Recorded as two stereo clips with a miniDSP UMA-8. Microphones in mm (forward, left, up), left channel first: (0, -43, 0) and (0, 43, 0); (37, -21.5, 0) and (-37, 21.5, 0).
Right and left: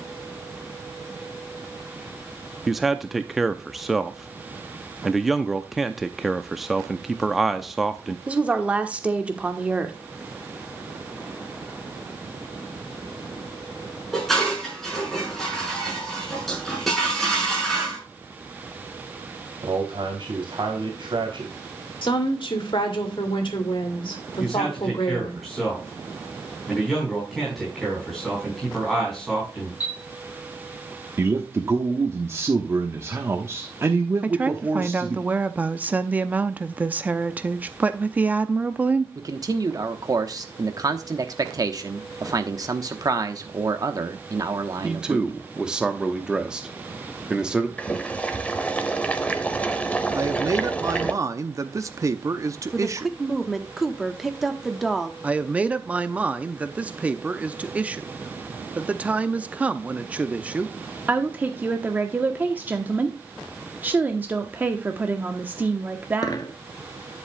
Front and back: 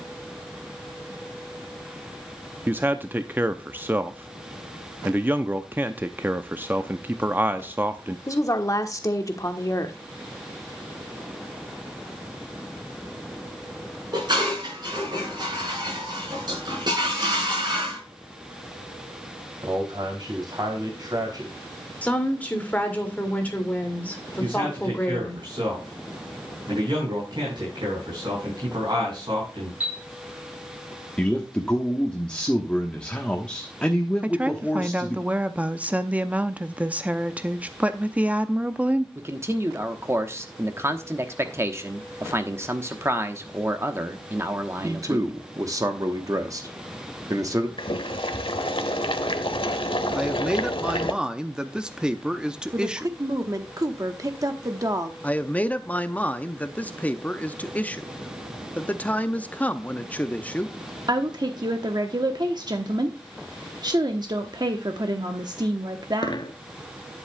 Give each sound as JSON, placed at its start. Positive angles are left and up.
{"t": 2.7, "sound": "a man speaking", "azimuth_deg": 175, "distance_m": 0.6}
{"t": 8.3, "sound": "a woman speaking", "azimuth_deg": 15, "distance_m": 1.3}
{"t": 14.1, "sound": "dishes clattering", "azimuth_deg": -175, "distance_m": 6.0}
{"t": 19.6, "sound": "a man speaking", "azimuth_deg": 110, "distance_m": 3.5}
{"t": 22.0, "sound": "a woman speaking", "azimuth_deg": -100, "distance_m": 2.5}
{"t": 24.4, "sound": "a man speaking", "azimuth_deg": 180, "distance_m": 5.0}
{"t": 29.8, "sound": "a chime", "azimuth_deg": -135, "distance_m": 5.0}
{"t": 31.2, "sound": "a man speaking", "azimuth_deg": 45, "distance_m": 1.2}
{"t": 34.2, "sound": "a woman speaking", "azimuth_deg": 115, "distance_m": 0.6}
{"t": 39.1, "sound": "a man speaking", "azimuth_deg": 105, "distance_m": 1.1}
{"t": 44.8, "sound": "a man speaking", "azimuth_deg": 165, "distance_m": 1.1}
{"t": 47.8, "sound": "boiling", "azimuth_deg": -15, "distance_m": 1.0}
{"t": 50.1, "sound": "a man speaking", "azimuth_deg": 75, "distance_m": 0.7}
{"t": 52.7, "sound": "a woman speaking", "azimuth_deg": 175, "distance_m": 1.2}
{"t": 55.2, "sound": "a man speaking", "azimuth_deg": 30, "distance_m": 0.6}
{"t": 61.1, "sound": "a woman speaking", "azimuth_deg": 155, "distance_m": 1.0}
{"t": 66.2, "sound": "a dropped coin", "azimuth_deg": -50, "distance_m": 1.2}